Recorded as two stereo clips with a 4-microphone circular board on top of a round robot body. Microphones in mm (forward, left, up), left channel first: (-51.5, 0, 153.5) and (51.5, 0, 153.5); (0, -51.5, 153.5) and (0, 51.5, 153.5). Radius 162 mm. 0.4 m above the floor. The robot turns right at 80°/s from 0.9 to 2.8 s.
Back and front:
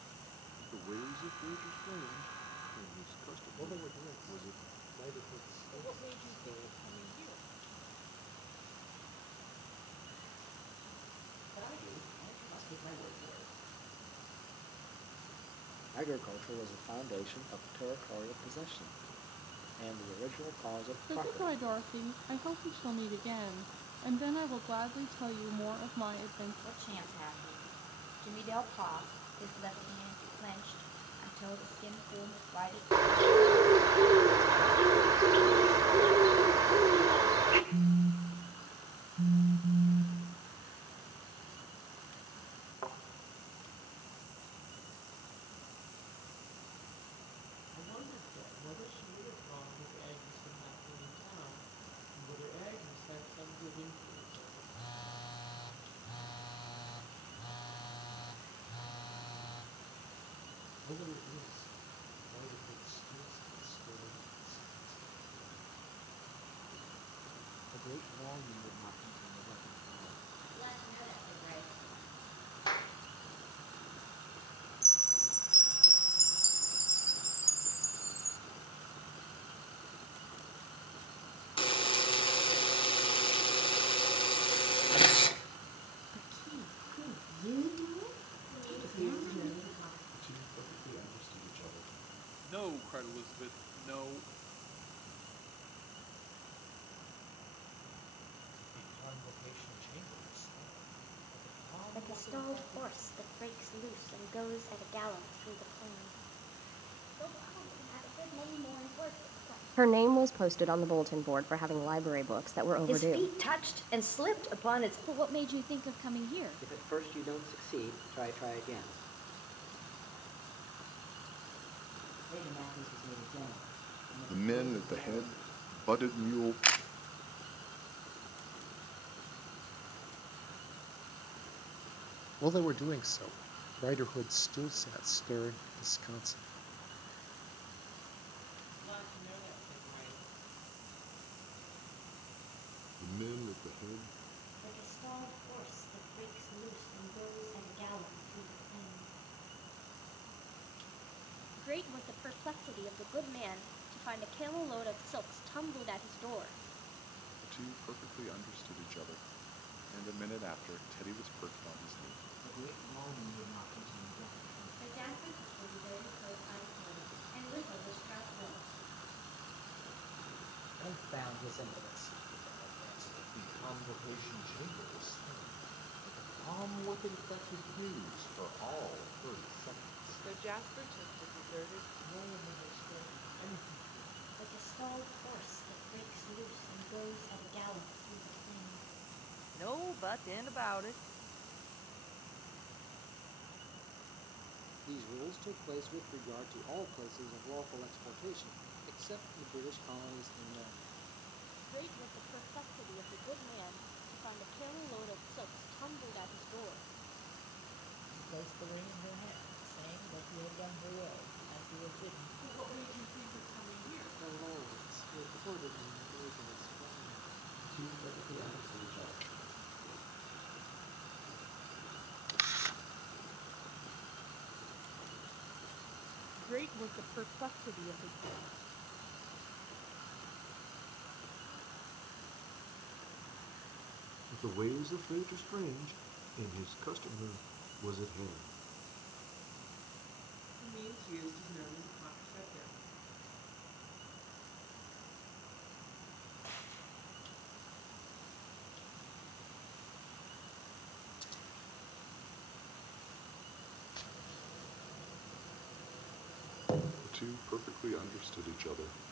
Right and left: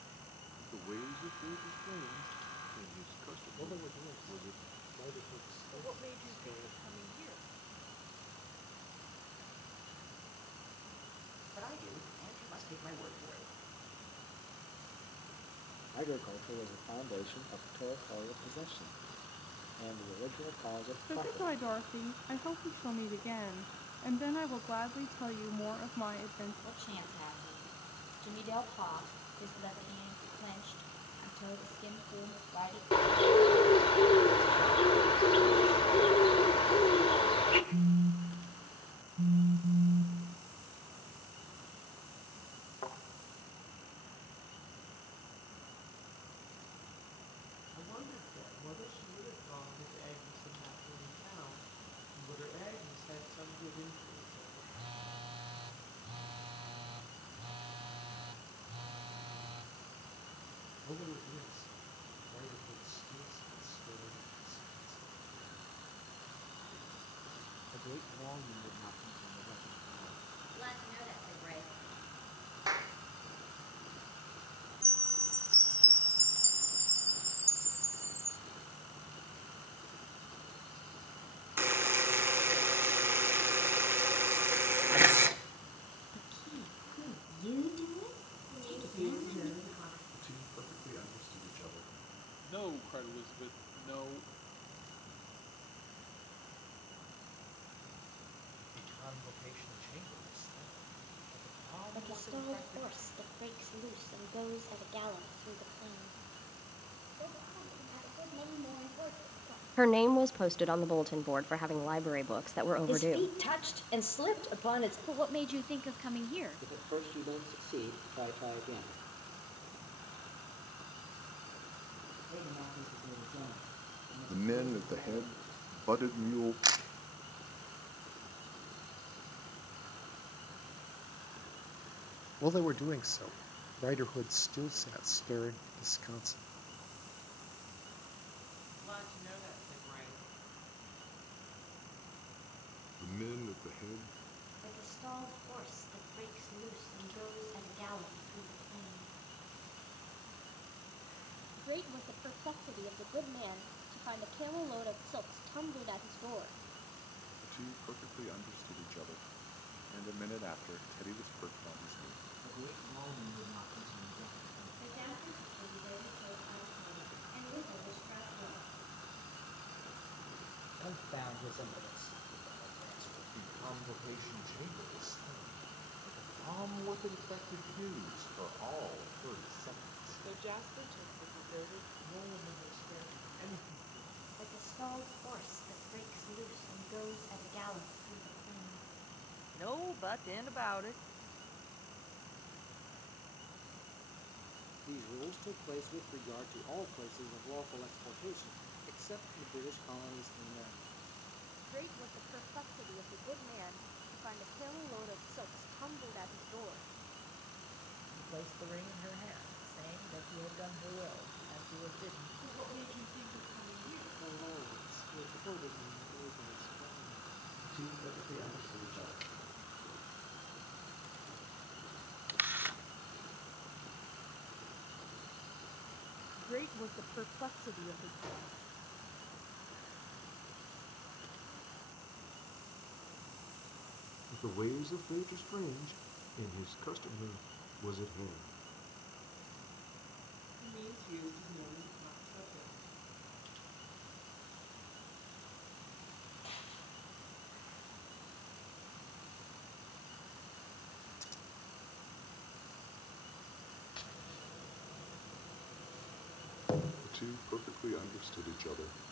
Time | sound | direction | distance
0.6 | a man speaking | 5° left | 1.3 m
3.6 | a man speaking | 115° right | 2 m
5.7 | a woman speaking | 165° left | 2.0 m
11.6 | a man speaking | 175° right | 5 m
15.9 | a man speaking | 95° right | 1.9 m
21.1 | a woman speaking | 30° right | 1.0 m
26.6 | a woman speaking | 110° right | 4.5 m
32.9 | a bird | 60° right | 1.7 m
37.7 | a phone buzzing | 55° left | 0.6 m
42.8 | a thud | 120° right | 7 m
47.8 | a woman speaking | 145° right | 5.5 m
54.7 | a phone buzzing | 130° left | 1.3 m
60.8 | a man speaking | 155° right | 6 m
67.7 | a man speaking | 135° right | 1.9 m
70.6 | a woman speaking | straight behind | 8 m
72.7 | a clap | 140° left | 1.8 m
74.8 | a chime | 135° left | 0.9 m
81.6 | a buzzer | 155° left | 1.9 m
86.1 | a woman speaking | 60° right | 2.5 m
88.5 | a woman speaking | 175° left | 8 m
90.1 | a man speaking | 155° right | 6 m
92.4 | a man speaking | 80° right | 1.9 m
98.7 | a man speaking | 170° left | 3.5 m
101.9 | a woman speaking | 110° left | 3 m
107.2 | a woman speaking | 120° left | 4.5 m
109.8 | a woman speaking | 10° right | 0.8 m
112.9 | a woman speaking | 105° right | 2.5 m
115.1 | a woman speaking | 10° left | 0.9 m
116.6 | a man speaking | 105° left | 2.5 m
122.3 | a man speaking | 95° left | 10 m
124.3 | a man speaking | 90° left | 1.1 m
126.6 | a camera shutter | 110° left | 1.4 m
132.4 | a man speaking | 140° right | 1.0 m
138.8 | a woman speaking | 170° right | 6.5 m
143.0 | a man speaking | 20° right | 1.5 m
144.6 | a woman speaking | straight behind | 6 m
151.6 | a woman speaking | 90° left | 1.7 m
157.4 | a man speaking | 115° right | 1.1 m
162.4 | a man speaking | 145° left | 8 m
164.8 | a woman speaking | 105° left | 9.5 m
170.8 | a man speaking | 125° right | 3.5 m
173.3 | a man speaking | 140° left | 3.5 m
180.2 | a woman speaking | 80° left | 1.6 m
182.0 | a man speaking | 150° left | 9 m
184.4 | a woman speaking | 160° right | 4.5 m
189.6 | a woman speaking | 135° right | 0.9 m
194.8 | a man speaking | 35° right | 1.1 m
201.6 | a woman speaking | 145° left | 1.4 m
208.2 | a man speaking | 160° left | 2.5 m
212.4 | a woman speaking | 120° left | 7 m
214.2 | a woman speaking | 80° right | 2.5 m
217.6 | a man speaking | 170° right | 8.5 m
219.2 | a snare drum | straight behind | 3 m
222.3 | a camera shutter | 40° left | 1.2 m
226.4 | a woman speaking | 55° right | 0.9 m
228.2 | a gunshot | straight behind | 7.5 m
234.3 | a man speaking | 50° right | 2 m
240.6 | a woman speaking | 95° left | 7 m
246.4 | a gunshot | 110° right | 2.5 m
251.2 | scissors | 150° right | 1.7 m
254.0 | tapping | 130° right | 2.5 m
257.0 | a man speaking | 75° right | 2 m